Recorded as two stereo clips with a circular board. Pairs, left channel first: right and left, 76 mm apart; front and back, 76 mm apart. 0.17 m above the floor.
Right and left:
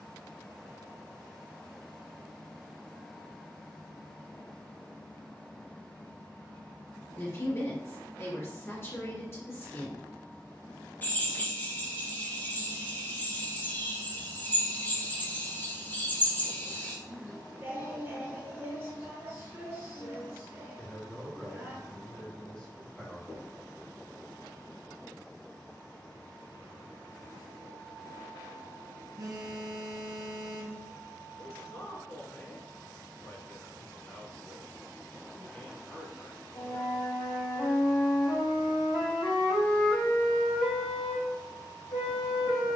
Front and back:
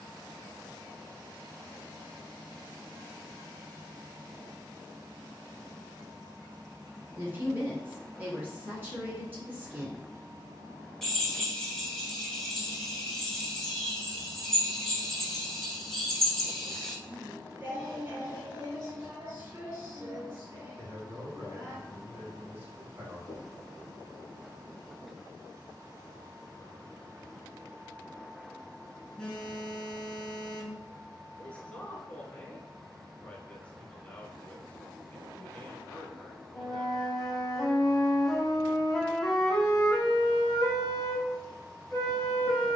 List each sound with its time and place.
7.2 s a woman speaking: 130° right, 1.8 m
11.0 s a drill: 80° right, 1.1 m
17.1 s singing: 135° left, 1.7 m
20.8 s a man speaking: 150° right, 1.9 m
23.3 s knocking: 145° left, 1.1 m
29.2 s a phone buzzing: 75° left, 0.9 m
31.4 s a man speaking: 60° right, 1.1 m
36.5 s a flute: 90° right, 1.5 m